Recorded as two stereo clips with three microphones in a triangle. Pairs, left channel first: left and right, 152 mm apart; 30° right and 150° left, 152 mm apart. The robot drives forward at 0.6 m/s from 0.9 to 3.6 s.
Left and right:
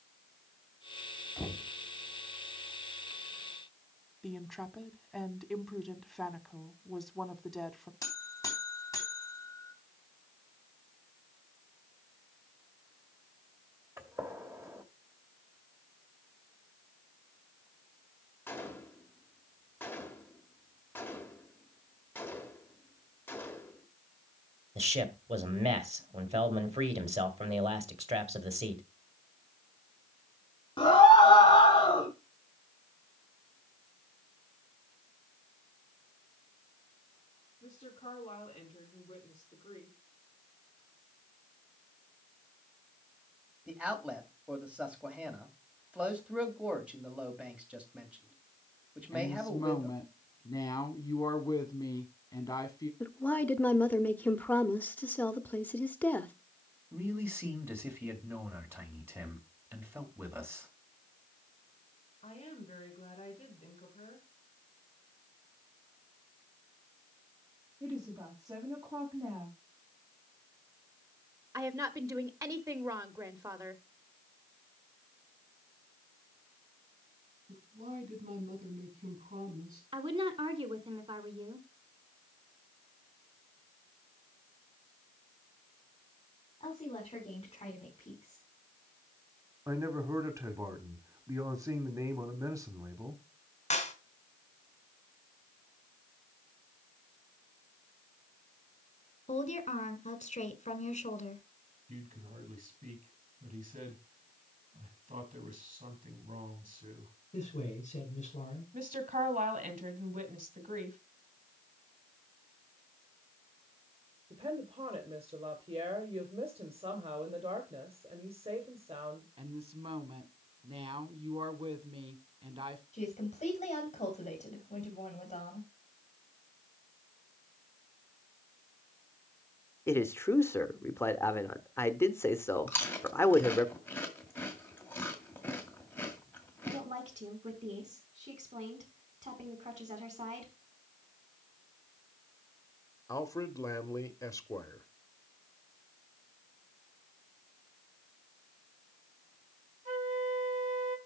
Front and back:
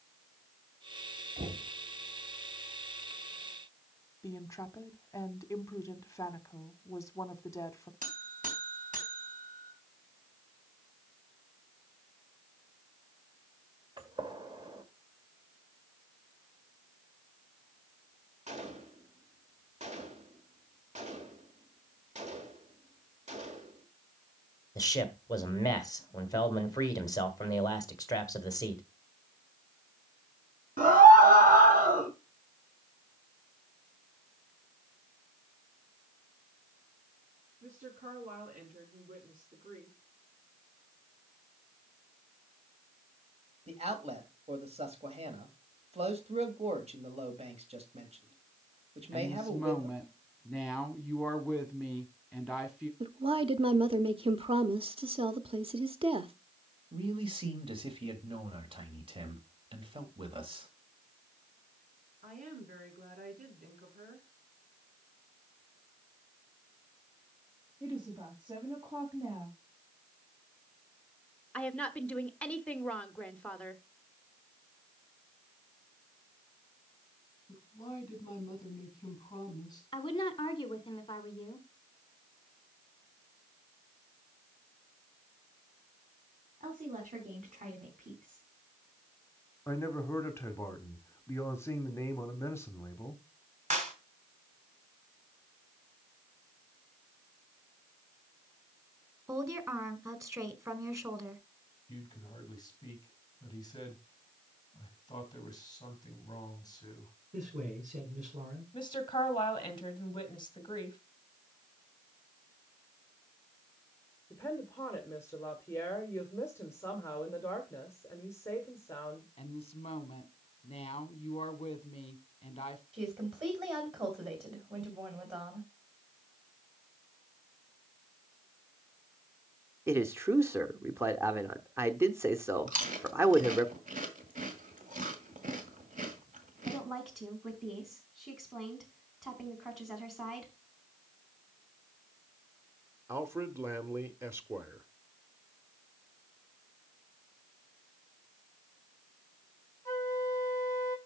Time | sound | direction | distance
1.4 | knocking | 170° left | 2 m
4.2 | a woman speaking | 5° left | 0.8 m
8.0 | a buzzer | 155° left | 3.5 m
14.0 | a gunshot | 155° right | 1.6 m
18.5 | a gunshot | 165° left | 1.5 m
24.8 | a man speaking | 85° right | 1.5 m
30.8 | a scream | 145° left | 5 m
37.6 | a woman speaking | 140° left | 4.5 m
43.7 | a man speaking | 170° right | 2 m
49.1 | a woman speaking | 65° left | 1.1 m
53.0 | a woman speaking | 160° left | 0.9 m
56.9 | a man speaking | 160° right | 1.8 m
62.2 | a woman speaking | 130° left | 5.5 m
67.8 | a woman speaking | 150° right | 3.5 m
71.5 | a woman speaking | 95° right | 1.0 m
77.5 | a woman speaking | 90° right | 5 m
79.9 | a woman speaking | 70° right | 1.7 m
86.6 | a woman speaking | 135° left | 3.5 m
89.7 | a man speaking | 70° right | 1.4 m
93.7 | a clap | 120° left | 2 m
99.3 | a woman speaking | 85° left | 1.5 m
101.9 | a man speaking | 90° right | 4 m
107.3 | a man speaking | 125° left | 5 m
108.7 | a woman speaking | 85° right | 2.5 m
114.3 | a woman speaking | 90° right | 1.3 m
119.4 | a woman speaking | 60° right | 1.1 m
122.9 | a woman speaking | 110° left | 2.5 m
129.9 | a man speaking | 120° left | 0.7 m
132.7 | chewing | 165° left | 1.9 m
136.7 | a woman speaking | 120° right | 4.5 m
143.1 | a man speaking | 105° left | 0.9 m
149.8 | a flute | 95° right | 1.7 m